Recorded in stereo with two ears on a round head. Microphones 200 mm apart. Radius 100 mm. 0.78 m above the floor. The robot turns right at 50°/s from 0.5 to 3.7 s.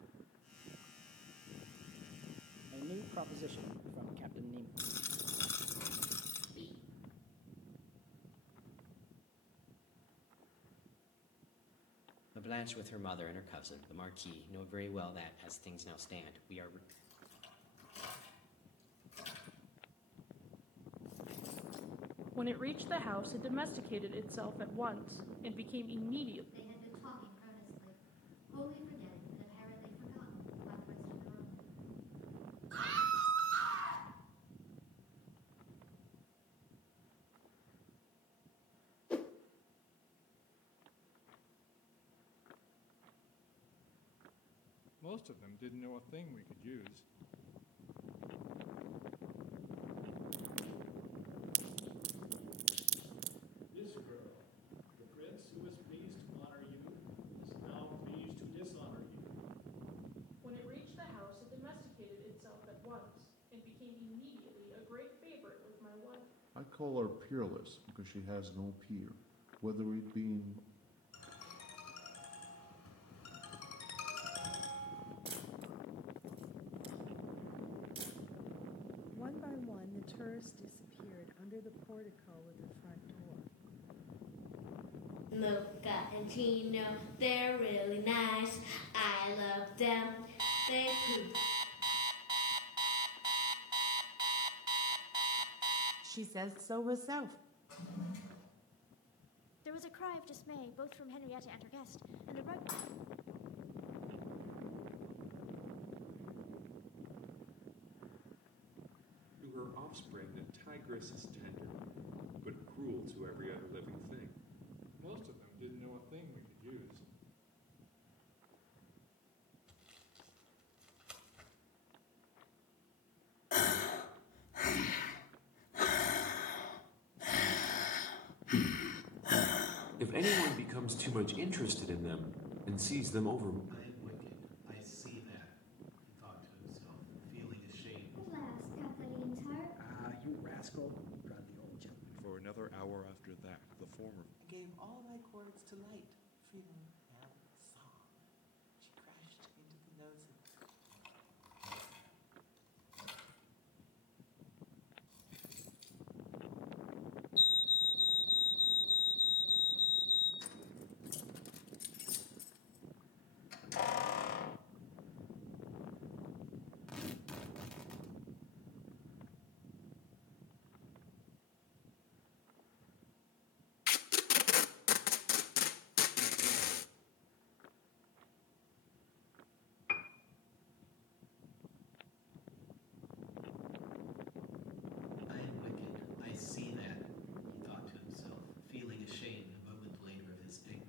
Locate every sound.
2.7 s a man speaking: 140° right, 0.5 m; by 4.7 s 90° right, 0.5 m
4.8 s a dropped coin: 15° left (ahead or behind), 0.9 m
6.6 s whispering: 25° left (ahead or behind), 1.9 m
12.3 s a man speaking: 25° left (ahead or behind), 1.2 m
16.9 s keys jangling: 30° left (ahead or behind), 5.5 m
22.4 s a woman speaking: 10° right (ahead or behind), 0.6 m
26.5 s a woman speaking: 80° left, 5.5 m
32.7 s a scream: 55° right (ahead or behind), 3.5 m
39.1 s a whoosh: 5° left (ahead or behind), 0.6 m
45.0 s a man speaking: 35° left (ahead or behind), 0.7 m
50.3 s a crack: 60° right (ahead or behind), 0.9 m
53.7 s a man speaking: 65° left (ahead or behind), 9 m
60.4 s a woman speaking: 10° right (ahead or behind), 3.5 m
66.5 s a man speaking: 20° right (ahead or behind), 0.9 m
71.1 s a ringtone: 75° left (ahead or behind), 7 m
75.2 s a camera shutter: 25° right (ahead or behind), 5 m
79.1 s a woman speaking: 5° left (ahead or behind), 0.7 m
85.3 s singing: 65° left (ahead or behind), 3.5 m
90.4 s an alarm clock: 20° right (ahead or behind), 2 m
96.0 s a woman speaking: 15° right (ahead or behind), 0.8 m
97.7 s a toilet flushing: 85° left, 7 m
99.7 s a woman speaking: 60° left (ahead or behind), 0.9 m
102.7 s breaking glass: 60° left (ahead or behind), 8.5 m
109.4 s a man speaking: 35° right (ahead or behind), 1.7 m
115.0 s a man speaking: 35° right (ahead or behind), 2.5 m
119.7 s sawing: 5° right (ahead or behind), 2.0 m
123.5 s a gasp: 35° left (ahead or behind), 0.8 m
130.0 s a man speaking: 10° right (ahead or behind), 1.5 m
133.7 s a man speaking: 15° right (ahead or behind), 5 m
138.2 s a woman speaking: 45° left (ahead or behind), 6.5 m
139.8 s a man speaking: 60° left (ahead or behind), 1.1 m
142.1 s a man speaking: 50° left (ahead or behind), 0.5 m
144.4 s a woman speaking: 20° right (ahead or behind), 1.5 m
150.4 s keys jangling: 5° left (ahead or behind), 4.5 m
157.4 s a fire alarm: 40° left (ahead or behind), 1.6 m
160.4 s keys jangling: 40° left (ahead or behind), 0.6 m
166.9 s tearing paper: 5° left (ahead or behind), 1.0 m
173.9 s tape being pulled: 45° left (ahead or behind), 0.5 m
179.9 s a piano: 40° left (ahead or behind), 0.9 m
185.3 s a man speaking: 65° left (ahead or behind), 4.5 m